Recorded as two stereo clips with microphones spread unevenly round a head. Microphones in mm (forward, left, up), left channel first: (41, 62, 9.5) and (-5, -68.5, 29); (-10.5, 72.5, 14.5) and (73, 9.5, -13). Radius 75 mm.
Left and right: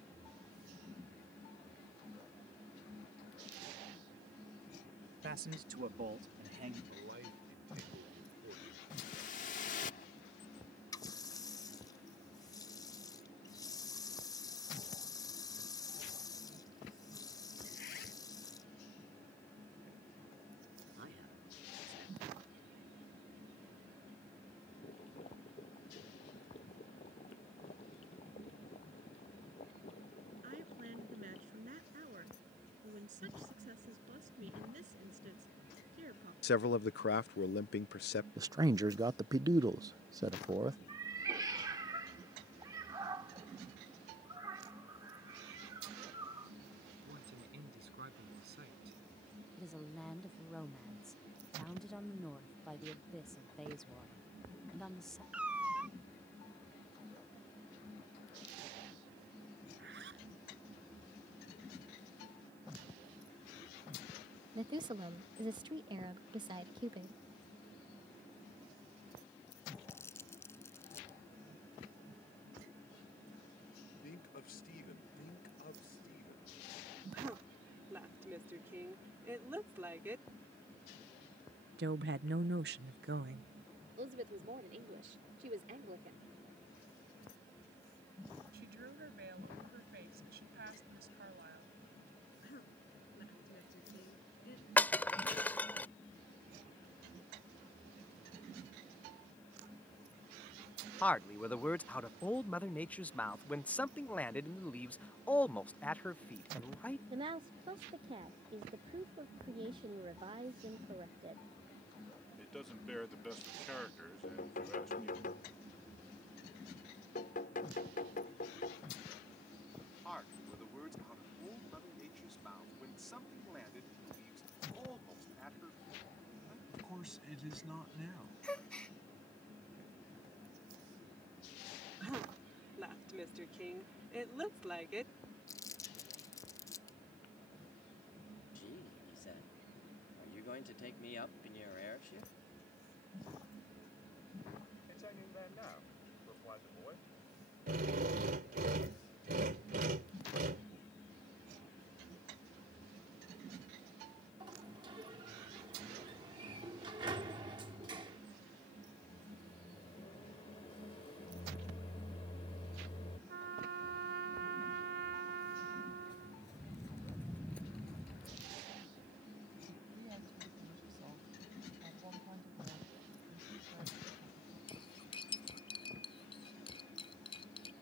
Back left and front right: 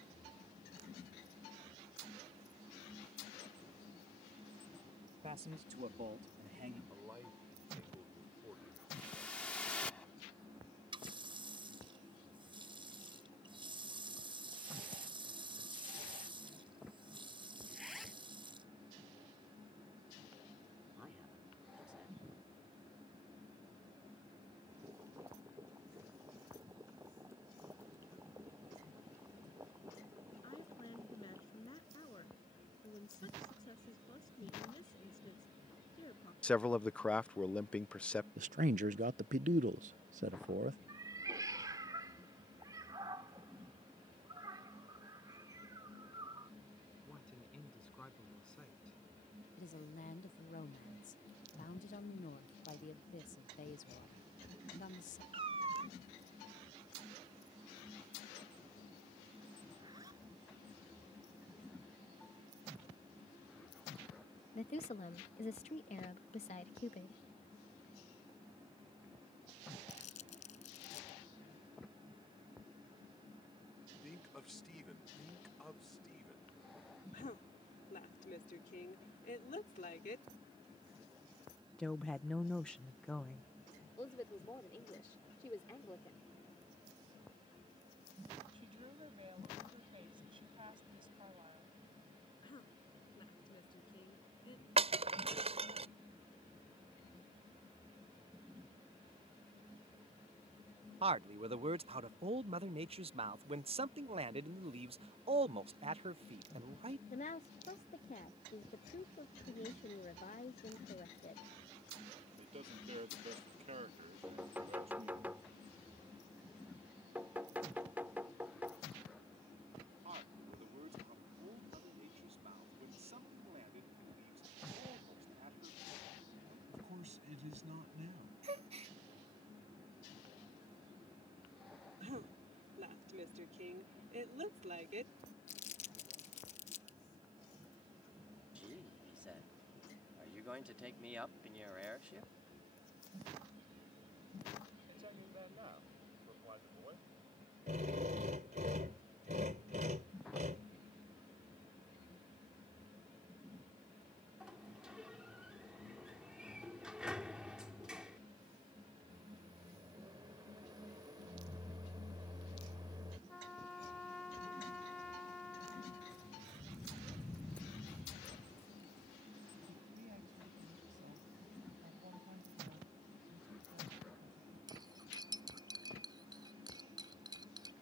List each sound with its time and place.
5.2 s a man speaking: 95° right; by 6.8 s 70° right
6.9 s a man speaking: 115° right
8.9 s a whoosh: 90° left
10.9 s a running tap: 5° left
17.7 s a zipper: 55° left
21.0 s a man speaking: 125° right
24.7 s boiling: 30° left
30.4 s a woman speaking: 150° right
36.4 s a man speaking: 65° left
38.4 s a man speaking: 50° right
40.9 s a cat meowing: 95° right
47.0 s a man speaking: 135° right
49.6 s a woman speaking: 155° left
55.3 s a cat meowing: 45° right
59.7 s a zipper: 105° right
64.5 s a woman speaking: 170° right
69.9 s crumpling: 145° left
74.0 s a man speaking: 55° left
77.1 s a woman speaking: 175° left
81.8 s a woman speaking: 135° right
84.0 s a woman speaking: 150° right
88.5 s a woman speaking: 100° right
92.4 s a woman speaking: 105° left
94.8 s breaking glass: 10° right
101.0 s a man speaking: 10° right
107.1 s a woman speaking: 170° right
112.4 s a man speaking: 15° right
114.2 s knocking: 40° left
120.0 s a man speaking: 20° right
126.7 s a man speaking: 25° right
128.4 s a gasp: 15° right
132.0 s a woman speaking: 25° right
135.5 s crumpling: 140° left
138.6 s a man speaking: 45° left
144.9 s a man speaking: 5° left
147.7 s a drill: 85° right
154.4 s a sliding door: 135° right
159.1 s a microwave: 15° left
163.3 s a trumpet: 125° right
166.1 s footsteps: 80° left; by 169.2 s straight behind
169.7 s a woman speaking: 50° right
174.7 s cutlery clinking: 15° left